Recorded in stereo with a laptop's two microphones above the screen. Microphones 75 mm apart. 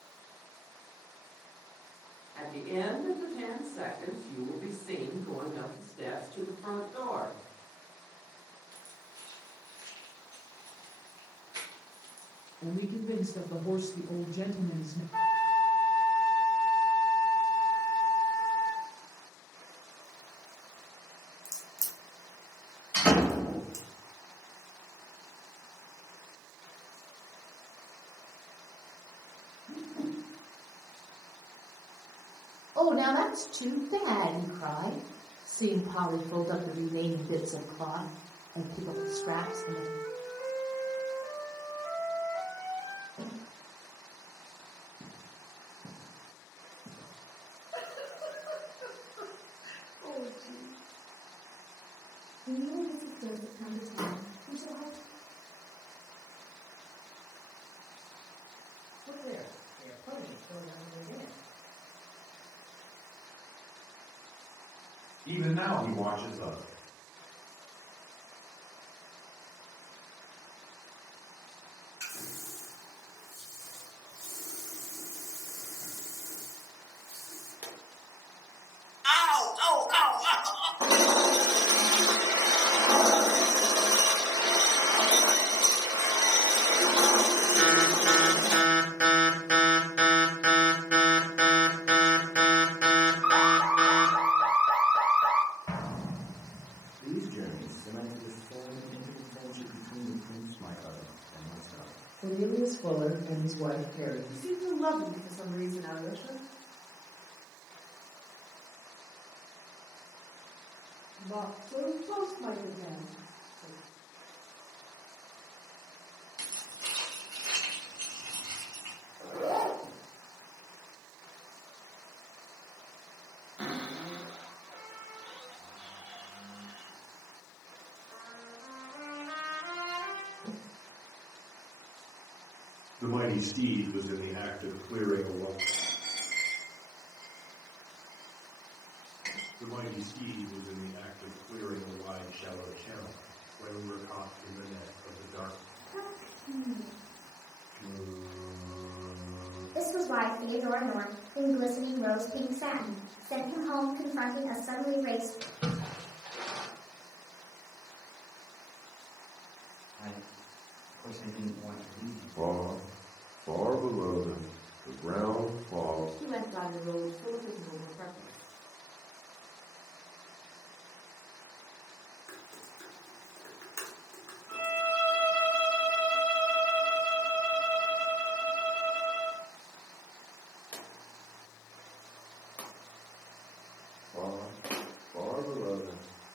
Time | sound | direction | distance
2.4 | a woman speaking | 5° right (ahead or behind) | 1.6 m
8.7 | keys jangling | 60° right (ahead or behind) | 1.0 m
12.6 | a woman speaking | 45° left (ahead or behind) | 0.5 m
15.1 | a flute | 20° left (ahead or behind) | 1.4 m
21.4 | a crack | 40° right (ahead or behind) | 1.0 m
22.9 | a door slam | 20° left (ahead or behind) | 0.8 m
29.7 | a whoosh | 25° right (ahead or behind) | 0.8 m
32.8 | a woman speaking | 60° right (ahead or behind) | 0.6 m
38.9 | a flute | 50° right (ahead or behind) | 2.0 m
43.2 | a snare drum | 65° right (ahead or behind) | 1.6 m
45.0 | footsteps | 10° right (ahead or behind) | 1.0 m
47.7 | a giggle | 60° left (ahead or behind) | 0.5 m
52.5 | a woman speaking | 50° right (ahead or behind) | 0.9 m
54.0 | a pop | 55° right (ahead or behind) | 0.8 m
59.1 | a man speaking | 65° right (ahead or behind) | 1.1 m
65.2 | a man speaking | 25° right (ahead or behind) | 1.2 m
72.0 | a running tap | 30° right (ahead or behind) | 1.4 m
77.6 | a drawer | 25° right (ahead or behind) | 0.9 m
79.0 | a shout | 5° right (ahead or behind) | 0.6 m
80.8 | hammering | 70° right (ahead or behind) | 1.3 m
87.6 | an alarm | 15° right (ahead or behind) | 1.6 m
93.2 | an alarm | 15° right (ahead or behind) | 0.6 m
95.7 | an explosion | 45° left (ahead or behind) | 0.6 m
97.0 | a man speaking | 40° left (ahead or behind) | 0.8 m
102.2 | a woman speaking | 40° left (ahead or behind) | 0.9 m
104.3 | a woman speaking | 5° left (ahead or behind) | 0.9 m
111.2 | a woman speaking | 45° right (ahead or behind) | 1.2 m
116.4 | keys jangling | 55° right (ahead or behind) | 1.1 m
119.2 | a zipper | 65° right (ahead or behind) | 0.7 m
123.6 | a cupboard door | 20° right (ahead or behind) | 0.6 m
128.1 | a trumpet | 25° right (ahead or behind) | 1.9 m
130.4 | a snare drum | 65° right (ahead or behind) | 1.7 m
133.0 | a man speaking | 50° right (ahead or behind) | 1.2 m
135.6 | a dropped coin | 10° left (ahead or behind) | 1.6 m
139.6 | a man speaking | 25° right (ahead or behind) | 1.0 m
145.8 | a child speaking | 35° right (ahead or behind) | 1.2 m
147.7 | singing | centre (ahead or behind) | 1.8 m
149.8 | a woman speaking | 45° right (ahead or behind) | 0.9 m
155.4 | a splash | 15° right (ahead or behind) | 1.2 m
160.0 | a man speaking | 5° left (ahead or behind) | 1.9 m
162.4 | a man speaking | 25° right (ahead or behind) | 0.6 m
166.2 | a woman speaking | 20° left (ahead or behind) | 0.8 m
172.3 | typing on a keyboard | 35° left (ahead or behind) | 0.9 m
174.5 | a violin | 20° left (ahead or behind) | 0.9 m
180.7 | a drawer | 25° left (ahead or behind) | 0.7 m
184.1 | a man speaking | centre (ahead or behind) | 1.0 m